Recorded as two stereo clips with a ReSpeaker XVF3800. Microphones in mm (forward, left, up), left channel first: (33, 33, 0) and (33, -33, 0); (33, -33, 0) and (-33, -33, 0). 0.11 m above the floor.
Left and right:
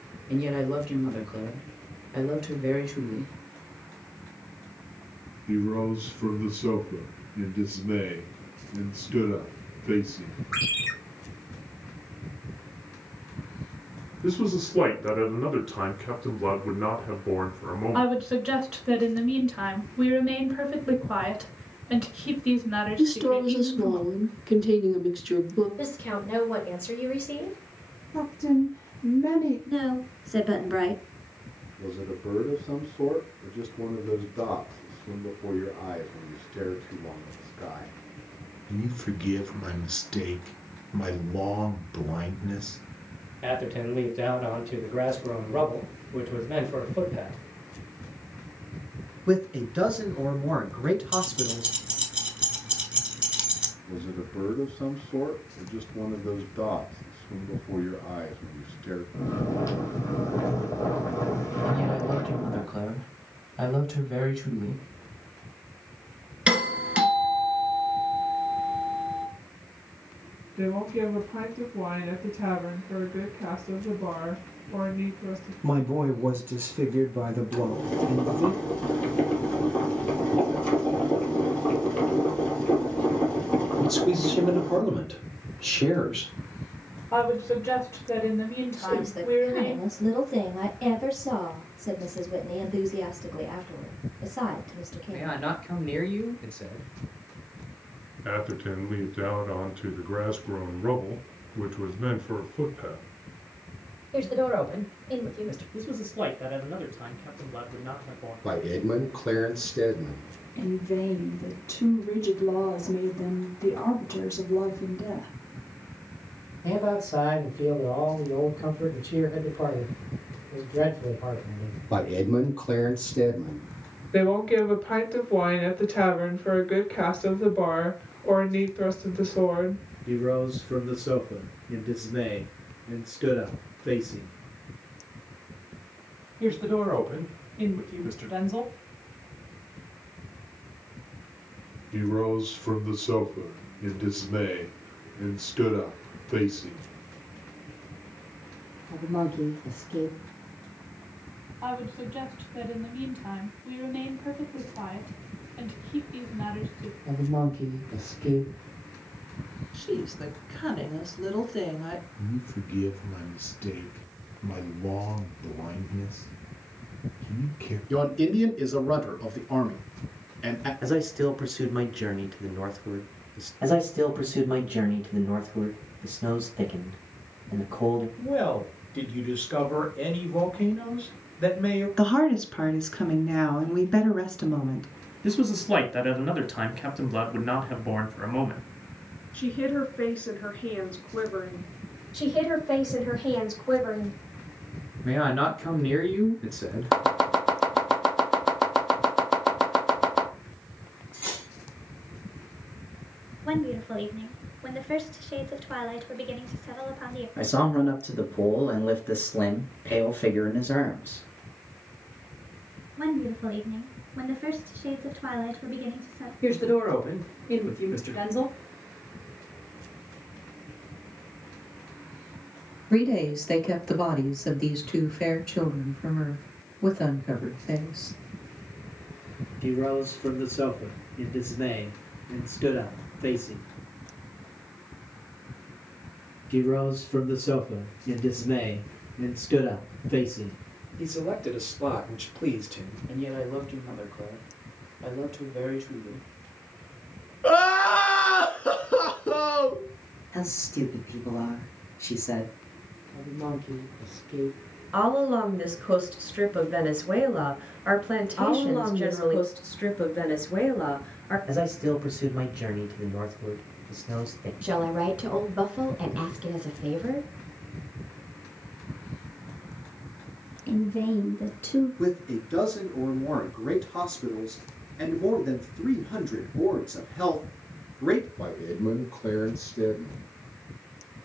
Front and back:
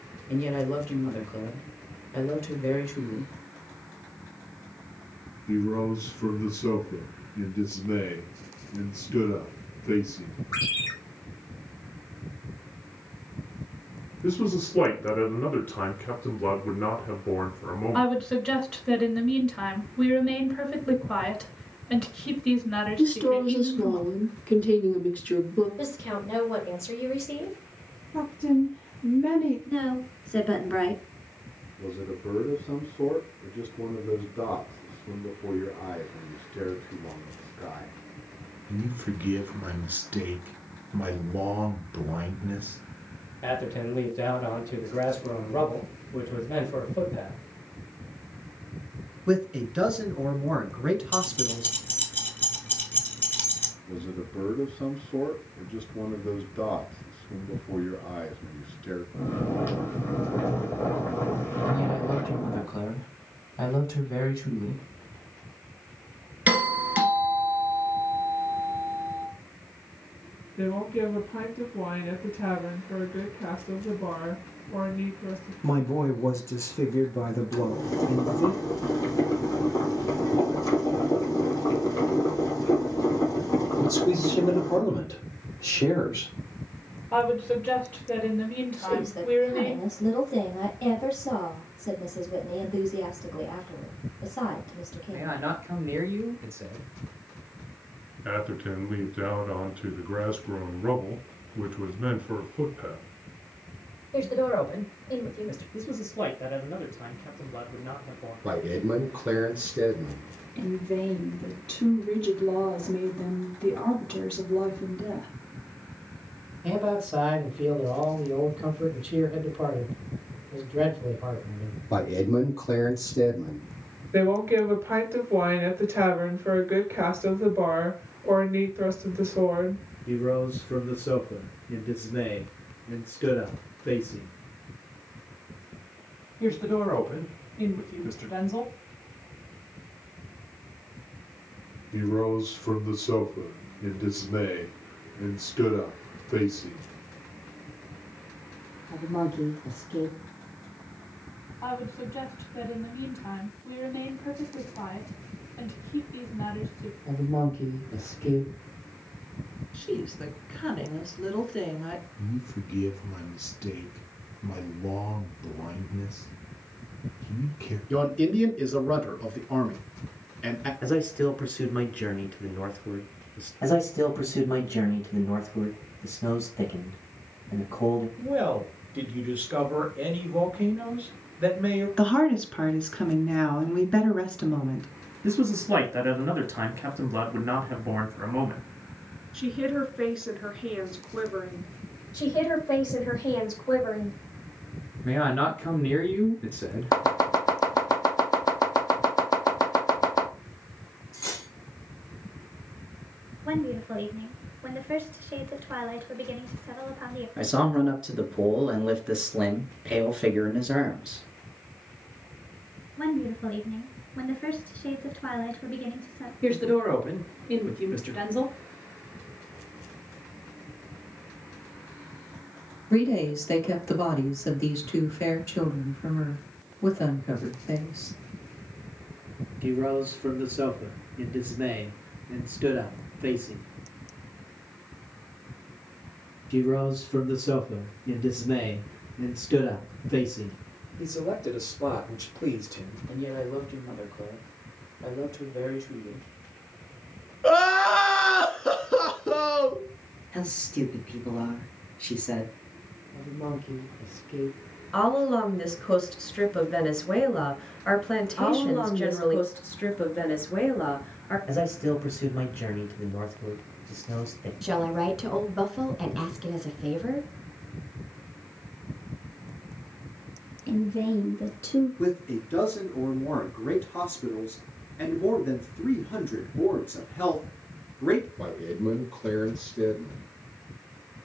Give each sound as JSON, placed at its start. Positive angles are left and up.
{"t": 0.3, "sound": "a woman speaking", "azimuth_deg": -15, "distance_m": 2.0}
{"t": 5.5, "sound": "a man speaking", "azimuth_deg": -25, "distance_m": 3.0}
{"t": 10.5, "sound": "a ringtone", "azimuth_deg": 5, "distance_m": 3.0}
{"t": 14.2, "sound": "a man speaking", "azimuth_deg": -10, "distance_m": 1.6}
{"t": 17.9, "sound": "a woman speaking", "azimuth_deg": -35, "distance_m": 1.6}
{"t": 23.0, "sound": "a woman speaking", "azimuth_deg": -10, "distance_m": 1.3}
{"t": 25.8, "sound": "a woman speaking", "azimuth_deg": 25, "distance_m": 2.5}
{"t": 28.1, "sound": "a woman speaking", "azimuth_deg": 65, "distance_m": 2.0}
{"t": 29.7, "sound": "a woman speaking", "azimuth_deg": -10, "distance_m": 1.1}
{"t": 31.8, "sound": "a man speaking", "azimuth_deg": 20, "distance_m": 1.6}
{"t": 38.7, "sound": "a man speaking", "azimuth_deg": 160, "distance_m": 1.2}
{"t": 43.4, "sound": "a man speaking", "azimuth_deg": -15, "distance_m": 3.0}
{"t": 49.3, "sound": "a man speaking", "azimuth_deg": -125, "distance_m": 1.1}
{"t": 51.1, "sound": "keys jangling", "azimuth_deg": -30, "distance_m": 0.9}
{"t": 53.9, "sound": "a man speaking", "azimuth_deg": 45, "distance_m": 1.4}
{"t": 59.1, "sound": "snoring", "azimuth_deg": 50, "distance_m": 2.0}
{"t": 61.6, "sound": "a woman speaking", "azimuth_deg": 5, "distance_m": 4.0}
{"t": 66.5, "sound": "a doorbell", "azimuth_deg": -150, "distance_m": 1.6}
{"t": 70.6, "sound": "a woman speaking", "azimuth_deg": -40, "distance_m": 1.9}
{"t": 75.6, "sound": "a man speaking", "azimuth_deg": -35, "distance_m": 3.0}
{"t": 77.5, "sound": "boiling", "azimuth_deg": 20, "distance_m": 2.5}
{"t": 83.8, "sound": "a man speaking", "azimuth_deg": 5, "distance_m": 3.5}
{"t": 87.1, "sound": "a woman speaking", "azimuth_deg": 55, "distance_m": 2.5}
{"t": 88.8, "sound": "a woman speaking", "azimuth_deg": 5, "distance_m": 3.0}
{"t": 95.1, "sound": "a man speaking", "azimuth_deg": 160, "distance_m": 1.5}
{"t": 98.2, "sound": "a man speaking", "azimuth_deg": -140, "distance_m": 1.1}
{"t": 104.1, "sound": "a woman speaking", "azimuth_deg": -5, "distance_m": 3.5}
{"t": 105.7, "sound": "a man speaking", "azimuth_deg": -35, "distance_m": 3.0}
{"t": 108.4, "sound": "a man speaking", "azimuth_deg": 165, "distance_m": 1.2}
{"t": 110.5, "sound": "a woman speaking", "azimuth_deg": 70, "distance_m": 2.0}
{"t": 116.6, "sound": "a man speaking", "azimuth_deg": 110, "distance_m": 2.5}
{"t": 121.9, "sound": "a man speaking", "azimuth_deg": 15, "distance_m": 2.5}
{"t": 124.1, "sound": "a woman speaking", "azimuth_deg": 155, "distance_m": 1.9}
{"t": 130.1, "sound": "a man speaking", "azimuth_deg": -10, "distance_m": 1.3}
{"t": 136.4, "sound": "a woman speaking", "azimuth_deg": -15, "distance_m": 3.5}
{"t": 141.9, "sound": "a man speaking", "azimuth_deg": 10, "distance_m": 3.0}
{"t": 148.9, "sound": "a woman speaking", "azimuth_deg": 35, "distance_m": 2.5}
{"t": 151.6, "sound": "a woman speaking", "azimuth_deg": -25, "distance_m": 3.0}
{"t": 157.1, "sound": "a woman speaking", "azimuth_deg": 5, "distance_m": 2.5}
{"t": 159.7, "sound": "a woman speaking", "azimuth_deg": 10, "distance_m": 1.2}
{"t": 162.2, "sound": "a man speaking", "azimuth_deg": 35, "distance_m": 2.5}
{"t": 167.9, "sound": "a man speaking", "azimuth_deg": 20, "distance_m": 1.3}
{"t": 170.8, "sound": "a man speaking", "azimuth_deg": -10, "distance_m": 1.3}
{"t": 173.6, "sound": "a man speaking", "azimuth_deg": -20, "distance_m": 3.0}
{"t": 178.2, "sound": "a man speaking", "azimuth_deg": 140, "distance_m": 1.7}
{"t": 182.0, "sound": "a woman speaking", "azimuth_deg": 35, "distance_m": 1.1}
{"t": 185.2, "sound": "a man speaking", "azimuth_deg": 180, "distance_m": 1.5}
{"t": 189.3, "sound": "a woman speaking", "azimuth_deg": 110, "distance_m": 1.1}
{"t": 192.1, "sound": "a woman speaking", "azimuth_deg": -10, "distance_m": 3.5}
{"t": 195.0, "sound": "a man speaking", "azimuth_deg": 10, "distance_m": 1.2}
{"t": 196.9, "sound": "chopping", "azimuth_deg": 0, "distance_m": 0.9}
{"t": 201.1, "sound": "cutlery clinking", "azimuth_deg": -25, "distance_m": 3.0}
{"t": 203.4, "sound": "a woman speaking", "azimuth_deg": 175, "distance_m": 1.2}
{"t": 207.4, "sound": "a man speaking", "azimuth_deg": 115, "distance_m": 1.5}
{"t": 213.0, "sound": "a woman speaking", "azimuth_deg": -50, "distance_m": 1.7}
{"t": 216.4, "sound": "a woman speaking", "azimuth_deg": 60, "distance_m": 2.0}
{"t": 222.9, "sound": "a woman speaking", "azimuth_deg": 10, "distance_m": 2.5}
{"t": 229.6, "sound": "a man speaking", "azimuth_deg": 125, "distance_m": 1.8}
{"t": 236.5, "sound": "a man speaking", "azimuth_deg": 35, "distance_m": 2.5}
{"t": 241.0, "sound": "a man speaking", "azimuth_deg": -5, "distance_m": 3.0}
{"t": 243.1, "sound": "a woman speaking", "azimuth_deg": -5, "distance_m": 3.5}
{"t": 247.4, "sound": "crying", "azimuth_deg": 60, "distance_m": 0.6}
{"t": 250.3, "sound": "a man speaking", "azimuth_deg": 70, "distance_m": 1.9}
{"t": 253.1, "sound": "a woman speaking", "azimuth_deg": -15, "distance_m": 1.6}
{"t": 254.9, "sound": "a woman speaking", "azimuth_deg": -60, "distance_m": 1.2}
{"t": 258.4, "sound": "a woman speaking", "azimuth_deg": 35, "distance_m": 1.6}
{"t": 261.5, "sound": "a man speaking", "azimuth_deg": -20, "distance_m": 2.0}
{"t": 264.6, "sound": "a woman speaking", "azimuth_deg": -105, "distance_m": 1.2}
{"t": 270.7, "sound": "a woman speaking", "azimuth_deg": 35, "distance_m": 1.9}
{"t": 272.0, "sound": "a man speaking", "azimuth_deg": 20, "distance_m": 1.3}
{"t": 278.4, "sound": "a man speaking", "azimuth_deg": 90, "distance_m": 1.8}